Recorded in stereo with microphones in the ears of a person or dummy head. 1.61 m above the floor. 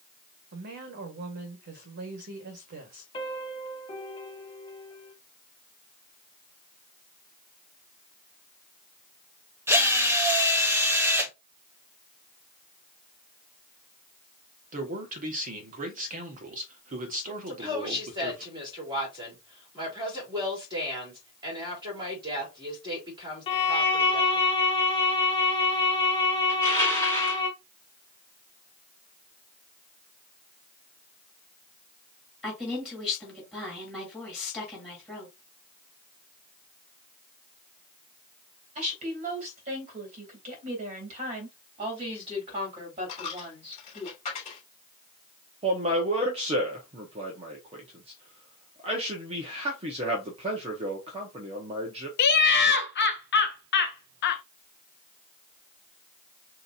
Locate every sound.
0.5 s a woman speaking: 60° right (ahead or behind), 1.3 m
3.1 s a piano: 25° left (ahead or behind), 1.2 m
9.7 s a drill: 15° right (ahead or behind), 0.7 m
14.7 s a man speaking: 45° right (ahead or behind), 1.4 m
17.5 s a woman speaking: 25° right (ahead or behind), 3.5 m
23.5 s a violin: 25° left (ahead or behind), 0.9 m
26.5 s crushing: 10° left (ahead or behind), 2 m
32.4 s a woman speaking: centre (ahead or behind), 3 m
38.8 s a woman speaking: 45° right (ahead or behind), 2.5 m
41.8 s a woman speaking: 35° right (ahead or behind), 3.5 m
43.1 s a dropped coin: 25° left (ahead or behind), 2.5 m
45.6 s a man speaking: 35° right (ahead or behind), 1.0 m
52.2 s laughter: 55° left (ahead or behind), 0.5 m